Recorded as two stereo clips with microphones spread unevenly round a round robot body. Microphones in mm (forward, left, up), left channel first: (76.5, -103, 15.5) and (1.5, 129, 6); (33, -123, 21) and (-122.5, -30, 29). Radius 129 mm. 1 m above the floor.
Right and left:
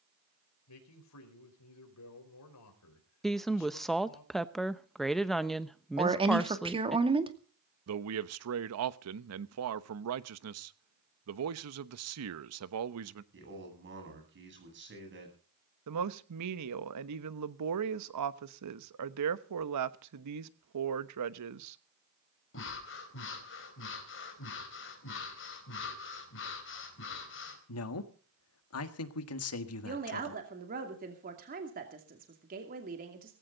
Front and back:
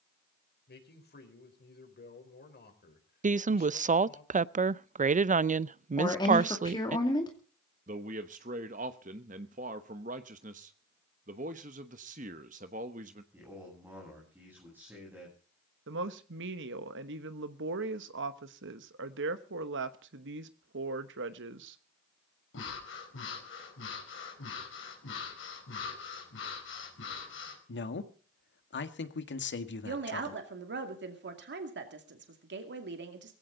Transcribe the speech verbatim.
making free with neither bill nor knocker. Season with salt, pepper, grated onion, minced or any parsley. For pure ornament? Though we have strayed often and far from righteousness, the voices of the seers have always been. The old monarchies would say that the most menial and even laborious offices are therefore left to these poor drudges. No, I think we can save you that trouble. The only outlet from the road within four times that distance was the gateway leading into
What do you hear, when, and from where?
0.7 s a man speaking: 55° right, 4 m
3.2 s a woman speaking: 160° right, 0.6 m
6.0 s a woman speaking: 40° left, 2.5 m
7.9 s a man speaking: 90° left, 1.0 m
13.3 s a man speaking: 65° left, 9.5 m
15.9 s a woman speaking: 120° left, 1.0 m
22.5 s breathing: 35° right, 4.5 m
27.7 s a man speaking: 45° right, 1.8 m
29.9 s a woman speaking: 165° left, 2.5 m